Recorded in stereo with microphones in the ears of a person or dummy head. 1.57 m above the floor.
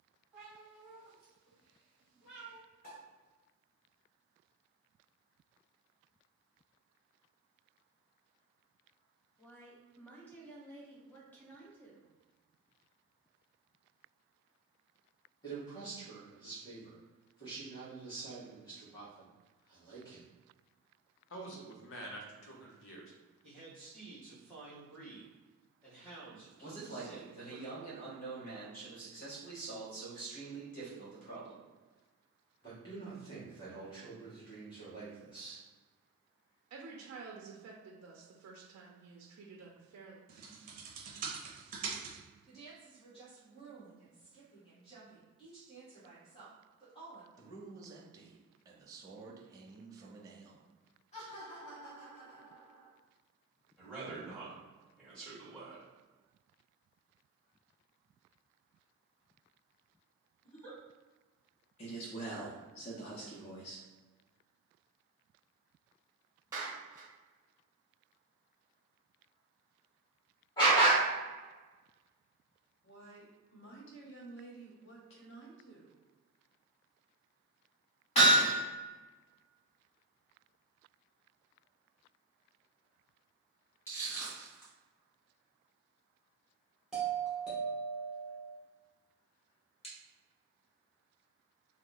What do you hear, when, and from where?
0.3 s a cat meowing: 5° right (ahead or behind), 1.6 m
2.8 s a pop: 50° left (ahead or behind), 1.2 m
9.4 s a woman speaking: 10° left (ahead or behind), 0.8 m
15.4 s a man speaking: 30° left (ahead or behind), 1.2 m
21.3 s a man speaking: 70° left (ahead or behind), 0.7 m
23.4 s a man speaking: 10° left (ahead or behind), 1.1 m
26.6 s a man speaking: 50° left (ahead or behind), 1.3 m
32.6 s a man speaking: 30° left (ahead or behind), 1.5 m
36.7 s a woman speaking: 85° right, 0.6 m
40.3 s typing on a keyboard: 45° right (ahead or behind), 0.7 m
42.5 s a woman speaking: 30° left (ahead or behind), 1.2 m
47.4 s a man speaking: 20° right (ahead or behind), 0.7 m
51.1 s laughter: 40° left (ahead or behind), 1.1 m
53.8 s a man speaking: 5° left (ahead or behind), 1.4 m
60.4 s a giggle: 15° left (ahead or behind), 1.8 m
61.8 s a man speaking: 40° left (ahead or behind), 0.6 m
66.5 s a clap: 15° right (ahead or behind), 1.0 m
70.6 s a dog barking: 25° left (ahead or behind), 2.0 m
72.8 s a woman speaking: 70° left (ahead or behind), 0.8 m
78.2 s hammering: 40° left (ahead or behind), 1.7 m
83.9 s crushing: 15° left (ahead or behind), 1.2 m
86.9 s a doorbell: centre (ahead or behind), 1.1 m
89.8 s a crack: 35° left (ahead or behind), 0.8 m